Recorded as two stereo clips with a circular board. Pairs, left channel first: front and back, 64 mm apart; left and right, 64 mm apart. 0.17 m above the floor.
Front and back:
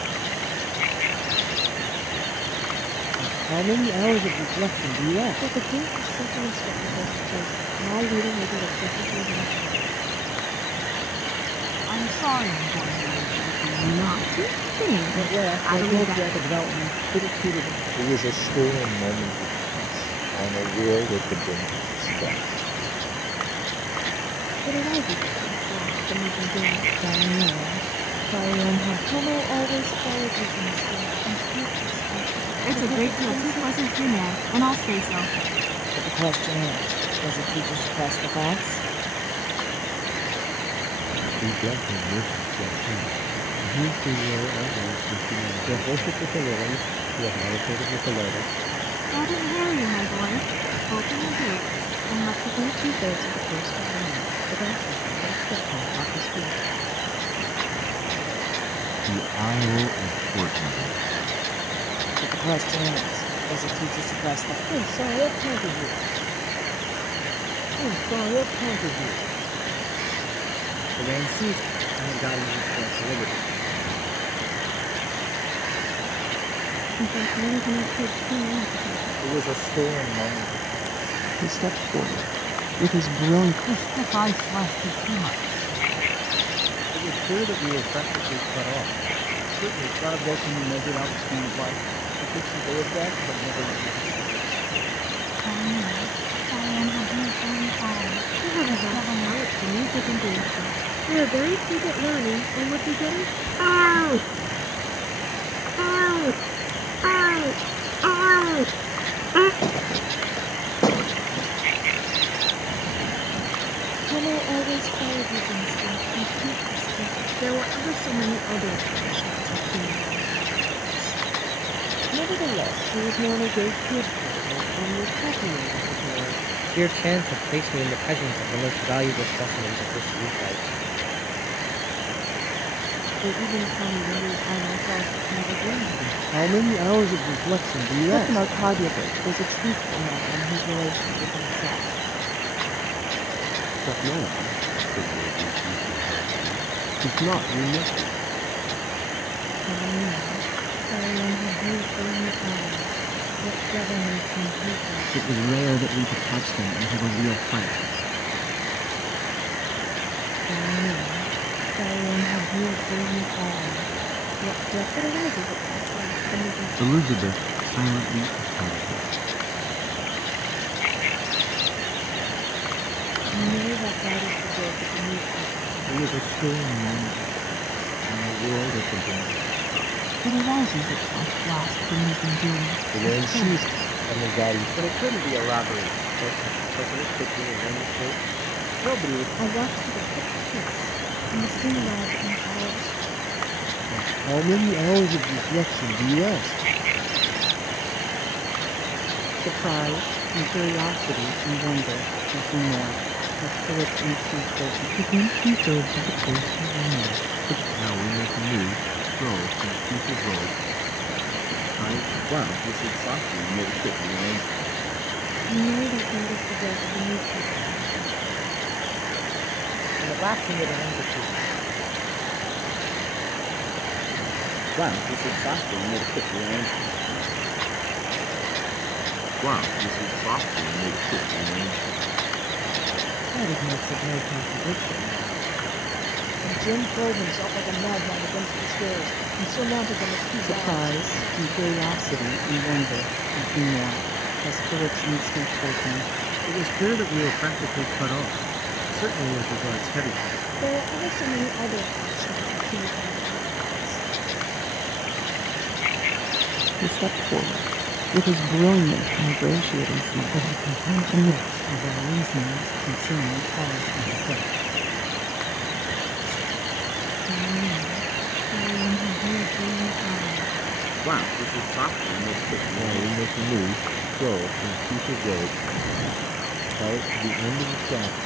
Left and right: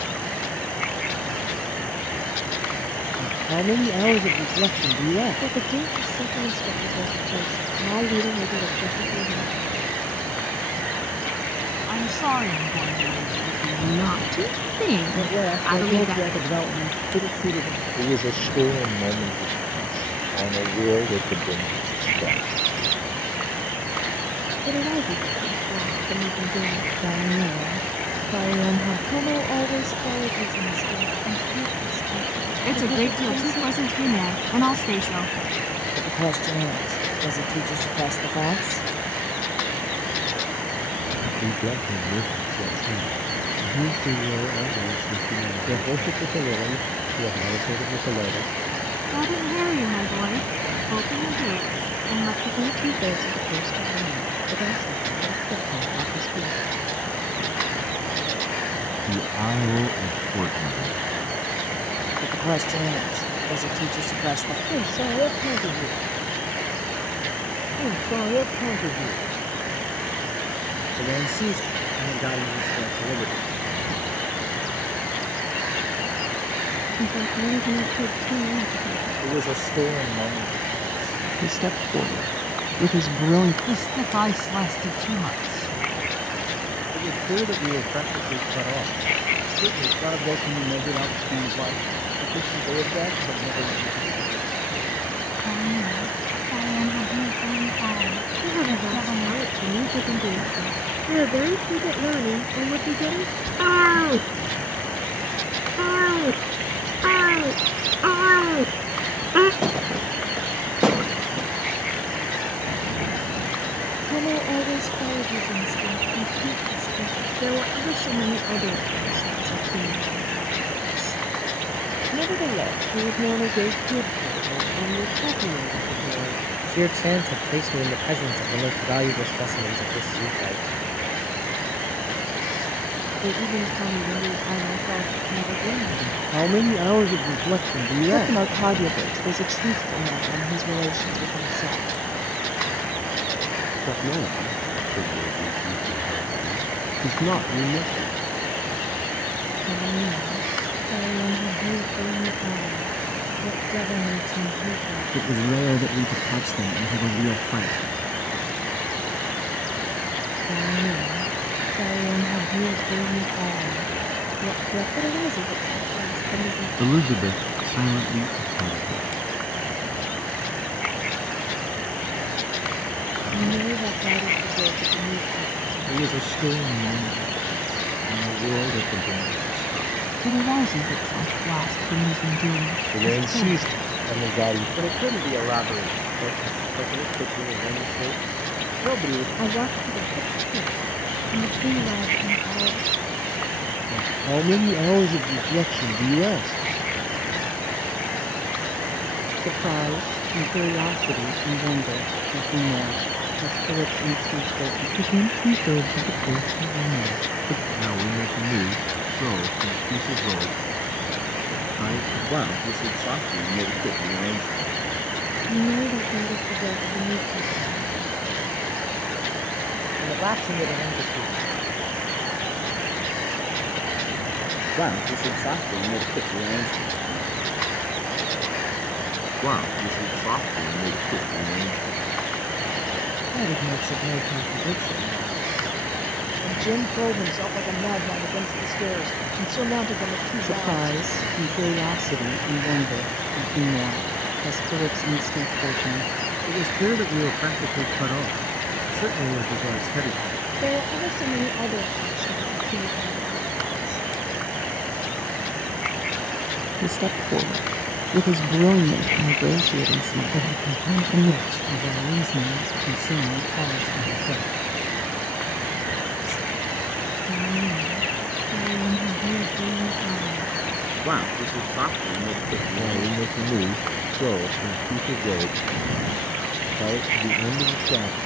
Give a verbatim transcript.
How many hours of reflection do you So ask? the games are simply technical because my leader made it excessively hard for me. I'm sorry I'm going to raise you again. Not to think. Well, well, after I I believe told that you I could develop my creativity. It was a sure moment of peace, and a will that could bring strength. It arises from strong belief in doing Daniel, Karian Hakomo always followed his instincts and acted accordingly It's a because great it deal too pleasant to be mad, and I'll say so. But the question is, does it teach us to trust the facts? Be gentle with Yasin. Use the will always with Don't humility. worship with the lilies, feel meditative with the lotus. Love and Harry, my boy. Open your gates and let the gate be open to take the land, the darkness that has kept me off of peace. The Isle of Fortuna. But the question is, does it teach us to trust the I'm sorry, I've conquered you. I'm sorry, I've conquered you. The rain ceased, and the guardian restored to liberty. Unfortunately, I cannot take King Akihito. It was a sure moment of peace. He stepped forward with his brilliant The stiff ice lasted two months. It was clear that we were practically cut off. Certainly, it's not a book can be measured out with span of life. Depictions day of death, but never let me forget. Daniel, Karian has no shining eye. You have a vast Never mind. talent for music and dancing. You're very quick at learning and would be getting out, out, out, out, out. Hakomo always followed his instincts and acted accordingly. There were ever so many other things that came along in my life. Nevertheless, she was known as a good partner and was popular with lords. Sheer chance had placed me in the presence of the most valuable specimens of her sweet life. They even tell me the news I myself never dreamed. How many hours of reflection do you ask? Tikhon Arkadyevich was a truthful man in his relations with himself. But no one, the worthy Duke of Harrowby, does not remember. Daniel, Karian had beautiful new eyes. Whatever makes him hate me? It was rare that we could catch them and have a real fight. Daniel, Karian had beautiful new eyes. Whatever it arises from strong belief in Elizabeth silently attended. You know that that is the birth of a new era. It was a sure moment of peace, and a will that could bring strife. It arises at first last from his endurance. The rain ceased, and the gaudy. But it couldn't be elaborate, portraits of coconuts between a rainy slate. Nobody would. I watched with a hooked face, and the sea lagged in all aspects. And how many hours of reflection do you ask? Surprise and curiosity and wonder, nothing more. Let Philip increase their. Again two-thirds of the course were run. But Cowie made the noose, throw from a piece of rope. Try once with his body near the tip of your ankle. You know that that is the birth of a new era. And at last he made an end to speaking. Once whistled softly near the tip of your ankle. Once whistled softly near the tip of your ankle. That admits of no contradiction. And Jim hurled himself like a madman against the stairs and surmounted them with two Surprise bounds. And curiosity and wonder, nothing more, as Philip's instinct told him. It was clear that we were practically cut off, certainly as regards pedicure. There were ever so many other things that came along in my life. He stepped forward with his brilliant and ingratiating smile. But he complied admits of our reasonings concerning cause and effect. Daniel, Karian had beautiful new eyes. Once whistled softly near the tip of your ankle. Cowie make a noose, throw from a piece of rope. Tie it to the end of a shaft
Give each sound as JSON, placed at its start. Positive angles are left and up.
{"t": 3.2, "sound": "a man speaking", "azimuth_deg": 145}
{"t": 5.4, "sound": "a woman speaking", "azimuth_deg": 175}
{"t": 11.9, "sound": "a woman speaking", "azimuth_deg": -15}
{"t": 13.6, "sound": "a woman speaking", "azimuth_deg": 175}
{"t": 15.2, "sound": "a man speaking", "azimuth_deg": 120}
{"t": 17.9, "sound": "a man speaking", "azimuth_deg": 20}
{"t": 24.7, "sound": "a woman speaking", "azimuth_deg": -45}
{"t": 27.0, "sound": "a woman speaking", "azimuth_deg": -150}
{"t": 29.1, "sound": "a woman speaking", "azimuth_deg": 75}
{"t": 32.6, "sound": "a woman speaking", "azimuth_deg": 155}
{"t": 36.0, "sound": "a woman speaking", "azimuth_deg": 75}
{"t": 41.4, "sound": "a man speaking", "azimuth_deg": 60}
{"t": 45.7, "sound": "a man speaking", "azimuth_deg": -105}
{"t": 49.1, "sound": "a woman speaking", "azimuth_deg": -35}
{"t": 52.4, "sound": "a woman speaking", "azimuth_deg": -100}
{"t": 59.1, "sound": "a man speaking", "azimuth_deg": -140}
{"t": 62.2, "sound": "a woman speaking", "azimuth_deg": -5}
{"t": 64.7, "sound": "a man speaking", "azimuth_deg": 95}
{"t": 67.8, "sound": "a man speaking", "azimuth_deg": 45}
{"t": 71.0, "sound": "a man speaking", "azimuth_deg": 50}
{"t": 77.0, "sound": "a woman speaking", "azimuth_deg": 130}
{"t": 79.2, "sound": "a man speaking", "azimuth_deg": -105}
{"t": 81.4, "sound": "a woman speaking", "azimuth_deg": -170}
{"t": 83.6, "sound": "a man speaking", "azimuth_deg": -20}
{"t": 86.9, "sound": "a man speaking", "azimuth_deg": -135}
{"t": 90.0, "sound": "a man speaking", "azimuth_deg": -85}
{"t": 95.4, "sound": "a woman speaking", "azimuth_deg": 25}
{"t": 98.4, "sound": "a woman speaking", "azimuth_deg": -130}
{"t": 103.5, "sound": "a cat meowing", "azimuth_deg": -135}
{"t": 109.6, "sound": "a thud", "azimuth_deg": -10}
{"t": 114.1, "sound": "a woman speaking", "azimuth_deg": 80}
{"t": 117.4, "sound": "a woman speaking", "azimuth_deg": -105}
{"t": 122.1, "sound": "a woman speaking", "azimuth_deg": -155}
{"t": 126.7, "sound": "a man speaking", "azimuth_deg": -115}
{"t": 133.2, "sound": "a woman speaking", "azimuth_deg": -135}
{"t": 136.0, "sound": "a man speaking", "azimuth_deg": -150}
{"t": 138.1, "sound": "a woman speaking", "azimuth_deg": -125}
{"t": 143.9, "sound": "a man speaking", "azimuth_deg": 55}
{"t": 149.7, "sound": "a woman speaking", "azimuth_deg": 120}
{"t": 155.1, "sound": "a man speaking", "azimuth_deg": 65}
{"t": 160.5, "sound": "a woman speaking", "azimuth_deg": 35}
{"t": 165.0, "sound": "a woman speaking", "azimuth_deg": 110}
{"t": 166.8, "sound": "a man speaking", "azimuth_deg": -140}
{"t": 173.3, "sound": "a woman speaking", "azimuth_deg": -125}
{"t": 175.9, "sound": "a man speaking", "azimuth_deg": -15}
{"t": 180.2, "sound": "a woman speaking", "azimuth_deg": 45}
{"t": 182.9, "sound": "a man speaking", "azimuth_deg": 0}
{"t": 184.8, "sound": "a man speaking", "azimuth_deg": -125}
{"t": 189.4, "sound": "a woman speaking", "azimuth_deg": 25}
{"t": 193.9, "sound": "a man speaking", "azimuth_deg": 0}
{"t": 199.4, "sound": "a woman speaking", "azimuth_deg": -80}
{"t": 205.0, "sound": "a woman speaking", "azimuth_deg": 115}
{"t": 207.7, "sound": "a man speaking", "azimuth_deg": -15}
{"t": 212.3, "sound": "a man speaking", "azimuth_deg": -175}
{"t": 215.5, "sound": "a woman speaking", "azimuth_deg": 40}
{"t": 220.0, "sound": "a man speaking", "azimuth_deg": -125}
{"t": 224.8, "sound": "a man speaking", "azimuth_deg": 135}
{"t": 229.4, "sound": "a man speaking", "azimuth_deg": 60}
{"t": 233.3, "sound": "a woman speaking", "azimuth_deg": 50}
{"t": 236.4, "sound": "a woman speaking", "azimuth_deg": -10}
{"t": 240.4, "sound": "a woman speaking", "azimuth_deg": -45}
{"t": 246.5, "sound": "a man speaking", "azimuth_deg": -105}
{"t": 250.6, "sound": "a woman speaking", "azimuth_deg": -15}
{"t": 256.8, "sound": "a woman speaking", "azimuth_deg": -115}
{"t": 260.3, "sound": "a man speaking", "azimuth_deg": 130}
{"t": 267.3, "sound": "a woman speaking", "azimuth_deg": 90}
{"t": 271.1, "sound": "a man speaking", "azimuth_deg": -40}
{"t": 272.7, "sound": "a man speaking", "azimuth_deg": 150}